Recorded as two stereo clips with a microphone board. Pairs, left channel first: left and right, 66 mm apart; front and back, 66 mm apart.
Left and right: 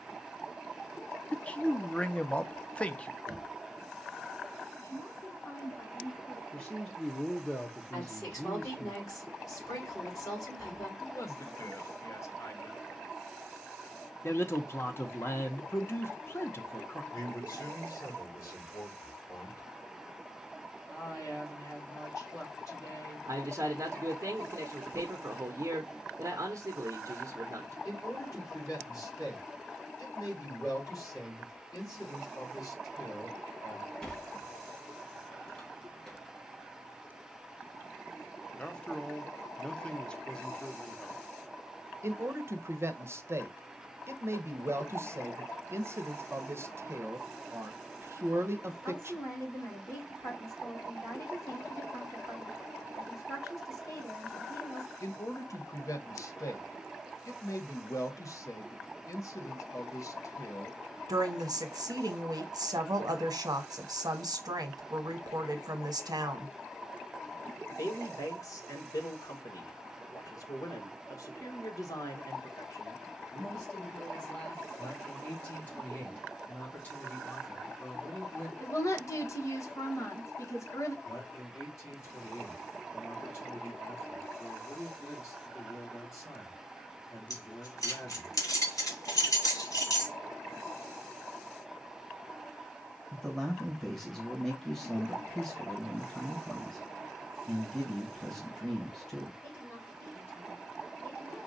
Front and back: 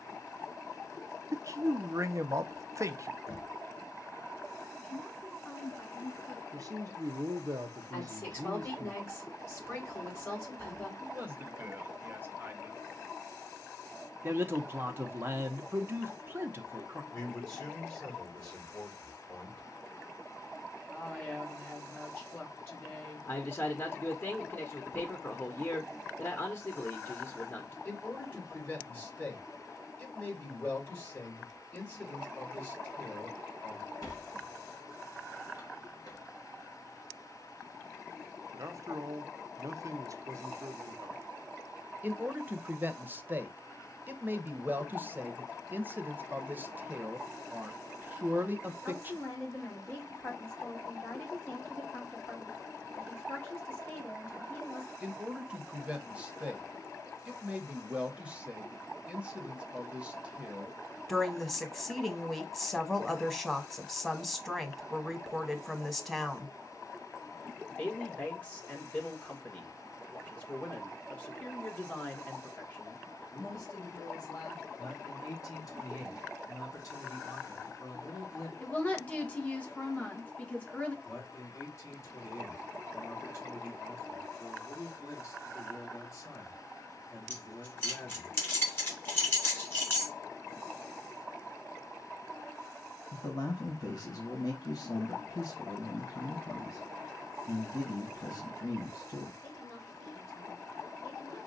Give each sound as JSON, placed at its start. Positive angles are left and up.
{"t": 1.3, "sound": "a man speaking", "azimuth_deg": 155, "distance_m": 0.5}
{"t": 3.3, "sound": "knocking", "azimuth_deg": 40, "distance_m": 2.5}
{"t": 4.8, "sound": "a woman speaking", "azimuth_deg": 55, "distance_m": 1.6}
{"t": 6.5, "sound": "a man speaking", "azimuth_deg": 170, "distance_m": 0.7}
{"t": 7.9, "sound": "a woman speaking", "azimuth_deg": 50, "distance_m": 3.5}
{"t": 11.0, "sound": "a man speaking", "azimuth_deg": 125, "distance_m": 1.0}
{"t": 14.2, "sound": "a man speaking", "azimuth_deg": 130, "distance_m": 0.7}
{"t": 17.1, "sound": "a man speaking", "azimuth_deg": 35, "distance_m": 3.5}
{"t": 20.9, "sound": "a woman speaking", "azimuth_deg": 55, "distance_m": 2.0}
{"t": 23.3, "sound": "a man speaking", "azimuth_deg": -55, "distance_m": 0.8}
{"t": 27.9, "sound": "a man speaking", "azimuth_deg": 60, "distance_m": 3.0}
{"t": 34.0, "sound": "a sliding door", "azimuth_deg": 20, "distance_m": 1.9}
{"t": 38.5, "sound": "a man speaking", "azimuth_deg": 160, "distance_m": 0.7}
{"t": 42.0, "sound": "a man speaking", "azimuth_deg": -125, "distance_m": 0.7}
{"t": 48.8, "sound": "a woman speaking", "azimuth_deg": 55, "distance_m": 3.5}
{"t": 55.0, "sound": "a man speaking", "azimuth_deg": 110, "distance_m": 1.0}
{"t": 61.1, "sound": "a woman speaking", "azimuth_deg": -85, "distance_m": 1.0}
{"t": 67.8, "sound": "a woman speaking", "azimuth_deg": 65, "distance_m": 1.4}
{"t": 73.4, "sound": "a woman speaking", "azimuth_deg": 35, "distance_m": 3.0}
{"t": 74.8, "sound": "a man speaking", "azimuth_deg": 25, "distance_m": 2.5}
{"t": 78.6, "sound": "a woman speaking", "azimuth_deg": 65, "distance_m": 1.3}
{"t": 81.0, "sound": "a man speaking", "azimuth_deg": 45, "distance_m": 2.0}
{"t": 87.3, "sound": "keys jangling", "azimuth_deg": 55, "distance_m": 1.9}
{"t": 93.1, "sound": "a man speaking", "azimuth_deg": 10, "distance_m": 1.3}
{"t": 99.4, "sound": "a woman speaking", "azimuth_deg": 35, "distance_m": 3.0}